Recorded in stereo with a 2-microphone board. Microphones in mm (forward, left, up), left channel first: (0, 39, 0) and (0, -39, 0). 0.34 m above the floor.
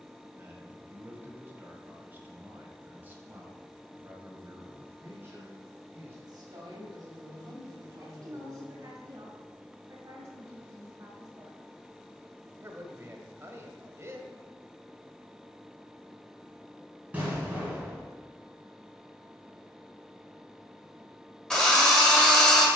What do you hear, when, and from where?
0.3 s a man speaking: 25° right (ahead or behind), 1.6 m
5.0 s a man speaking: 30° right (ahead or behind), 2.5 m
6.3 s a woman speaking: 55° right (ahead or behind), 2.5 m
7.9 s a woman speaking: 35° right (ahead or behind), 1.6 m
12.6 s a man speaking: 35° right (ahead or behind), 1.2 m
17.1 s an explosion: 15° right (ahead or behind), 3 m
21.5 s a drill: 10° left (ahead or behind), 1.8 m